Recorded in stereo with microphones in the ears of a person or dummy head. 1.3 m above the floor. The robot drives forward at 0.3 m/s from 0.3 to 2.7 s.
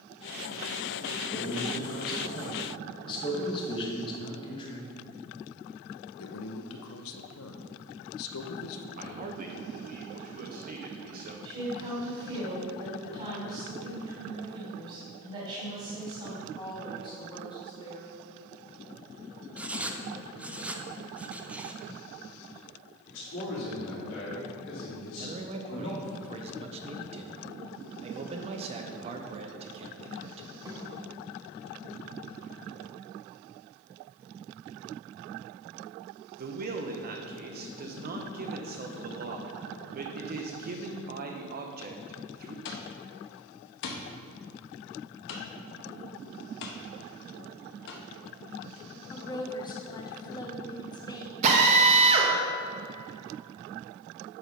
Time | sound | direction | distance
1.3 | a man speaking | 25° left (ahead or behind) | 2.5 m
6.2 | a man speaking | 90° left | 0.8 m
9.0 | a man speaking | 45° right (ahead or behind) | 0.9 m
11.4 | a woman speaking | 30° right (ahead or behind) | 3 m
16.6 | a woman speaking | 25° left (ahead or behind) | 1.8 m
19.6 | writing | 10° right (ahead or behind) | 0.6 m
23.1 | a man speaking | 65° left (ahead or behind) | 3 m
25.2 | a man speaking | 35° right (ahead or behind) | 0.6 m
30.6 | a thud | 20° right (ahead or behind) | 1.6 m
36.4 | a man speaking | 50° right (ahead or behind) | 0.8 m
42.6 | an alarm clock | 60° left (ahead or behind) | 0.8 m
49.1 | a woman speaking | 20° left (ahead or behind) | 0.9 m
51.4 | a drill | 40° right (ahead or behind) | 1.2 m